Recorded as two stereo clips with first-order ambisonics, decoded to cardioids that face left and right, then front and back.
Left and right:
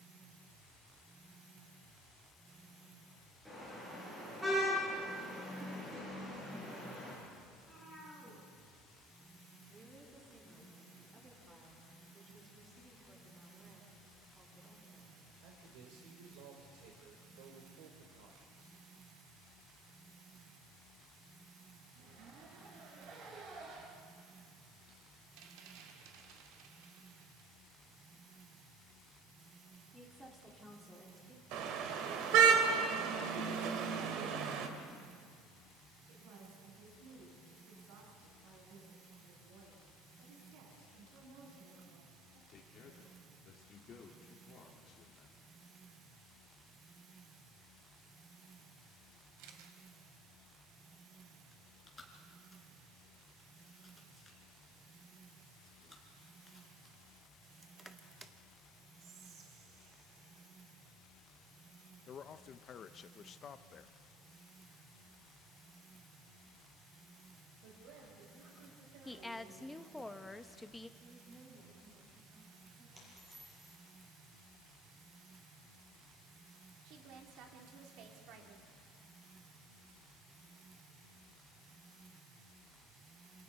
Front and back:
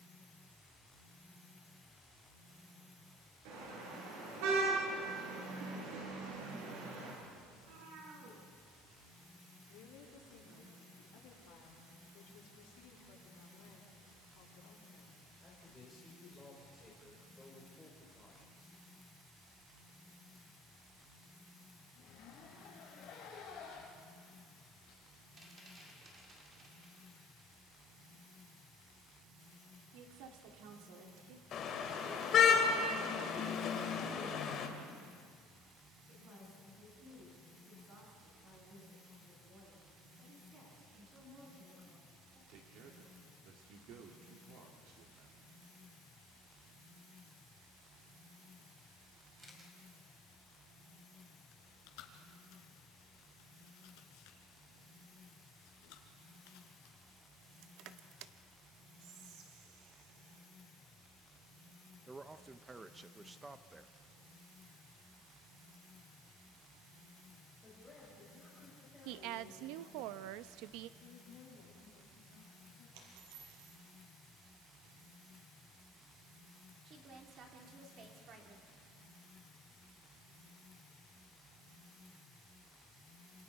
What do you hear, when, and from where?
3.5 s a car horn: 175° right, 8 m
7.5 s a cat meowing: 175° right, 6 m
9.7 s a woman speaking: 20° right, 9 m
15.4 s a man speaking: 85° right, 3 m
21.9 s a zipper: 50° right, 5 m
25.4 s a rattle: 105° right, 2.5 m
29.9 s a woman speaking: 170° right, 3 m
31.5 s a car horn: 55° right, 2.5 m
36.1 s a woman speaking: 120° right, 8 m
42.5 s a man speaking: 145° left, 2.5 m
49.4 s a camera shutter: 95° right, 3 m
51.5 s chewing: 5° left, 3 m
57.6 s crushing: 170° right, 0.8 m
59.0 s whispering: 145° right, 2 m
62.1 s a man speaking: 110° left, 0.6 m
67.6 s a woman speaking: 80° right, 6 m
69.0 s a woman speaking: 175° left, 0.7 m
71.0 s a woman speaking: 40° right, 6.5 m
73.0 s a dropped coin: 175° right, 6.5 m
76.8 s a woman speaking: 125° right, 3 m